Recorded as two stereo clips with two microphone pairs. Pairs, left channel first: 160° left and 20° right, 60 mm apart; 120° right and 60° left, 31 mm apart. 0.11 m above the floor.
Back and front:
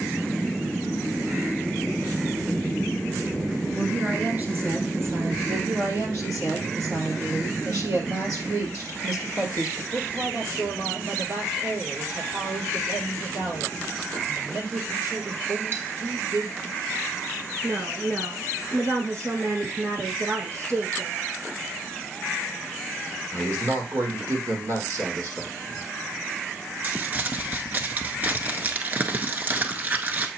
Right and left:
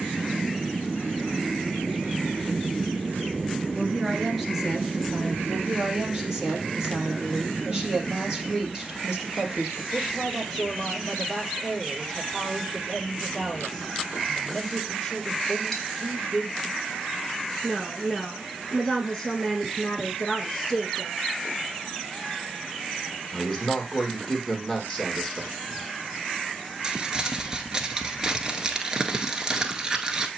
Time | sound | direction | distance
3.8 | a woman speaking | 20° left | 1.2 m
5.5 | a woman speaking | 5° right | 2.5 m
9.9 | a man speaking | 25° right | 2.5 m
15.7 | cutlery clinking | 50° right | 1.0 m
17.6 | a woman speaking | 45° right | 4 m
23.3 | a man speaking | 30° right | 3 m
26.8 | crumpling | 15° left | 0.7 m